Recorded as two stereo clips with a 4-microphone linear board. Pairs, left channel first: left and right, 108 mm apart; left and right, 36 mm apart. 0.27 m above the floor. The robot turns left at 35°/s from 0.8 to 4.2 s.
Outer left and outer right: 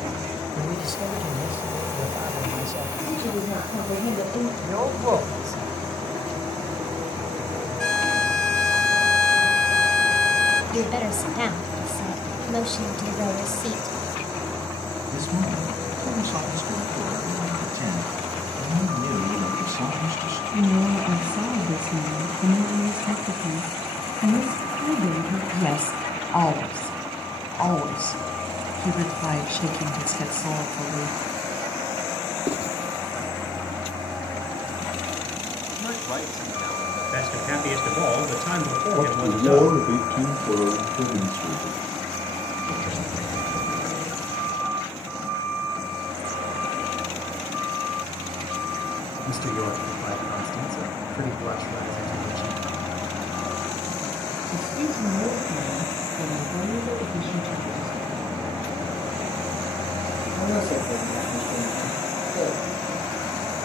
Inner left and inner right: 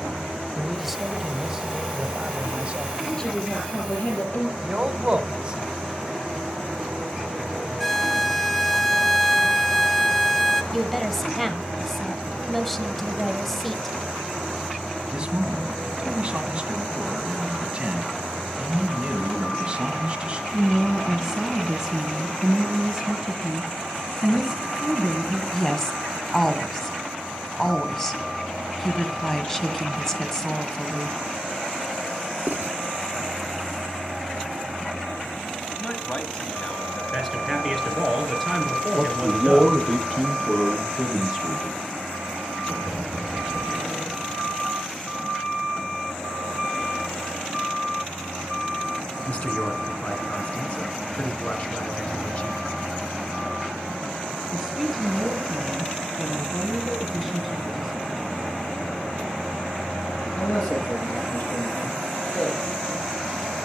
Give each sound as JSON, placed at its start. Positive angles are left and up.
{"t": 0.6, "sound": "a man speaking", "azimuth_deg": 0, "distance_m": 1.5}
{"t": 3.0, "sound": "a woman speaking", "azimuth_deg": 165, "distance_m": 8.0}
{"t": 4.6, "sound": "a man speaking", "side_deg": -30, "distance_m": 1.2}
{"t": 7.8, "sound": "a violin", "side_deg": 5, "distance_m": 0.7}
{"t": 10.7, "sound": "a woman speaking", "side_deg": 5, "distance_m": 1.0}
{"t": 15.1, "sound": "a man speaking", "side_deg": -30, "distance_m": 2.5}
{"t": 20.5, "sound": "a woman speaking", "side_deg": -10, "distance_m": 1.8}
{"t": 25.5, "sound": "a woman speaking", "side_deg": 15, "distance_m": 2.0}
{"t": 32.5, "sound": "writing", "side_deg": -65, "distance_m": 2.5}
{"t": 35.7, "sound": "a man speaking", "side_deg": 40, "distance_m": 1.8}
{"t": 37.1, "sound": "a man speaking", "side_deg": 5, "distance_m": 4.0}
{"t": 39.0, "sound": "a man speaking", "side_deg": 15, "distance_m": 4.5}
{"t": 42.7, "sound": "a squeak", "side_deg": 55, "distance_m": 1.8}
{"t": 49.2, "sound": "a man speaking", "side_deg": 40, "distance_m": 3.0}
{"t": 54.5, "sound": "a woman speaking", "side_deg": -5, "distance_m": 3.0}
{"t": 60.4, "sound": "a man speaking", "side_deg": 55, "distance_m": 7.0}